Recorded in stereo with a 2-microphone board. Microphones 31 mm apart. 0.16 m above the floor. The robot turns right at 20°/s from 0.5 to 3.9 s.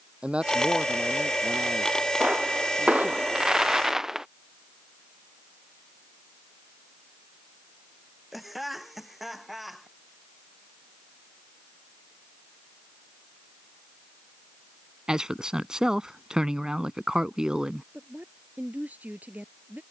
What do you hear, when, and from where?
0.2 s a man speaking: 140° right; by 3.2 s 85° right
2.2 s a pop: 50° right; by 4.3 s 15° right
8.3 s laughter: 5° right (ahead or behind)
15.1 s a man speaking: 25° right (ahead or behind)
17.9 s a woman speaking: 60° right (ahead or behind)